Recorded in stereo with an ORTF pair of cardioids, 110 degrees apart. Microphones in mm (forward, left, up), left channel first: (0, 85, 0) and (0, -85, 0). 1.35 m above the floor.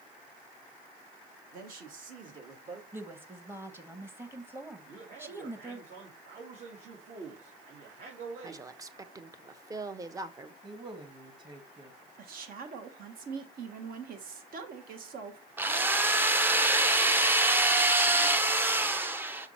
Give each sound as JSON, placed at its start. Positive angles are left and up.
{"t": 1.5, "sound": "a man speaking", "azimuth_deg": -60, "distance_m": 2.0}
{"t": 2.9, "sound": "a woman speaking", "azimuth_deg": -15, "distance_m": 1.2}
{"t": 4.9, "sound": "a man speaking", "azimuth_deg": -55, "distance_m": 2.5}
{"t": 8.4, "sound": "a woman speaking", "azimuth_deg": -20, "distance_m": 0.8}
{"t": 10.6, "sound": "a man speaking", "azimuth_deg": -25, "distance_m": 2.5}
{"t": 12.2, "sound": "a woman speaking", "azimuth_deg": -60, "distance_m": 1.7}
{"t": 15.6, "sound": "a drill", "azimuth_deg": -10, "distance_m": 0.7}